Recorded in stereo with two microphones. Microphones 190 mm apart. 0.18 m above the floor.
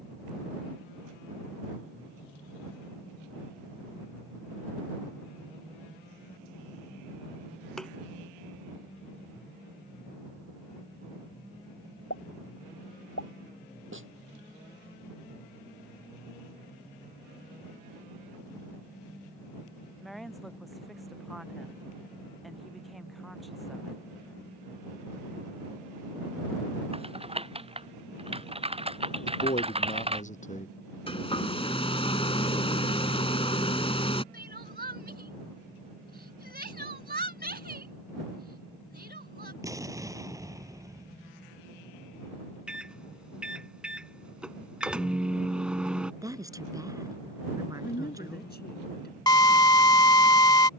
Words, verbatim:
Marian's look was fixed upon him, and he became conscious of it. The boy did not hesitate. They don't love me! They don't love me! They don't love me! That is too bad, remarked Remember Joe. That she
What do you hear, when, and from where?
7.8 s a thud: centre (ahead or behind)
12.1 s a pop: 70° left (ahead or behind)
13.9 s a snare drum: 80° right
20.0 s a woman speaking: centre (ahead or behind)
26.9 s typing on a keyboard: 30° right (ahead or behind)
29.2 s a man speaking: 35° left (ahead or behind)
31.1 s a hair dryer: 25° left (ahead or behind)
34.3 s crying: 50° right (ahead or behind)
39.6 s an explosion: 15° right (ahead or behind)
42.7 s a microwave: 5° right (ahead or behind)
46.2 s a woman speaking: 15° right (ahead or behind)
47.8 s a woman speaking: 55° left (ahead or behind)
49.3 s a drill: 20° left (ahead or behind)